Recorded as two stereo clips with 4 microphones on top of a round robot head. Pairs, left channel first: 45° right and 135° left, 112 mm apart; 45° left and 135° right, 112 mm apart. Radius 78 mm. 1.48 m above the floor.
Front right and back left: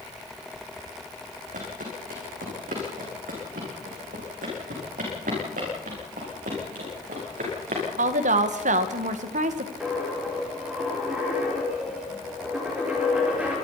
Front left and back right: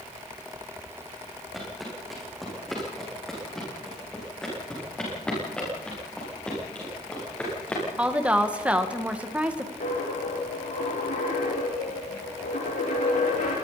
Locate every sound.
1.5 s footsteps: 135° left, 7.5 m; by 7.8 s 125° left, 10 m
8.0 s a woman speaking: 145° left, 1.9 m
9.8 s a dropped coin: 55° left, 8.5 m